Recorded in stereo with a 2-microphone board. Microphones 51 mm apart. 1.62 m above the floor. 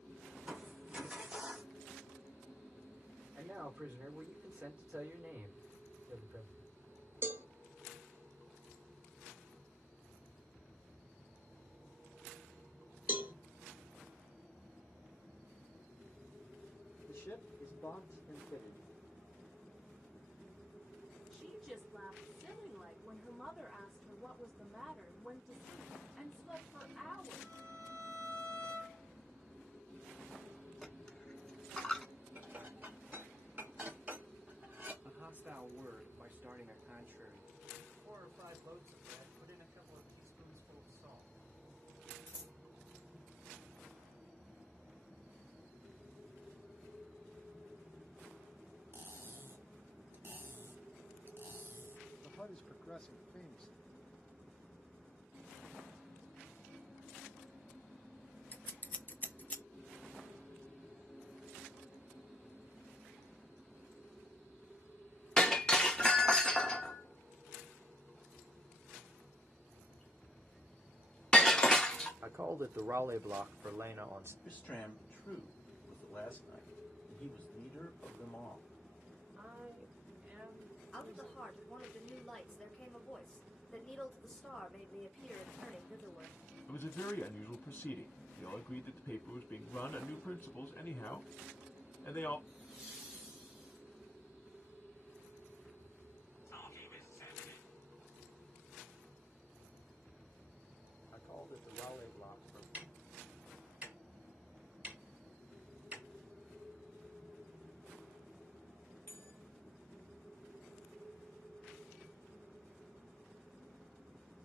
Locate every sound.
0.4 s crushing: 20° right (ahead or behind), 1.1 m
3.4 s a man speaking: 20° right (ahead or behind), 2.5 m
7.2 s a cowbell: 45° right (ahead or behind), 0.7 m
13.1 s a cowbell: 30° right (ahead or behind), 0.8 m
17.1 s a man speaking: 50° left (ahead or behind), 1.2 m
21.3 s a woman speaking: 5° left (ahead or behind), 1.8 m
27.4 s a violin: 65° right (ahead or behind), 1.7 m
30.8 s a dropped coin: 10° left (ahead or behind), 1.2 m
32.4 s dishes clattering: 30° right (ahead or behind), 1.6 m
35.0 s a man speaking: 30° right (ahead or behind), 1.2 m
37.9 s a man speaking: 60° right (ahead or behind), 1.8 m
42.3 s scissors: 40° left (ahead or behind), 1.3 m
48.9 s cutlery clinking: 45° right (ahead or behind), 1.1 m
52.2 s a man speaking: 15° left (ahead or behind), 0.5 m
58.5 s scissors: 35° left (ahead or behind), 0.6 m
65.4 s breaking glass: 15° left (ahead or behind), 0.7 m
72.2 s a man speaking: 50° right (ahead or behind), 0.6 m
74.5 s a man speaking: 30° left (ahead or behind), 1.7 m
79.4 s a woman speaking: 15° right (ahead or behind), 1.1 m
80.9 s a woman speaking: 10° left (ahead or behind), 2.0 m
86.7 s a man speaking: 40° left (ahead or behind), 1.1 m
92.5 s laughter: 10° right (ahead or behind), 2 m
96.5 s whispering: 65° left (ahead or behind), 1.2 m
101.1 s a man speaking: 65° left (ahead or behind), 0.9 m
102.7 s ticking: 25° right (ahead or behind), 2.5 m
109.1 s a bell: 40° left (ahead or behind), 2.5 m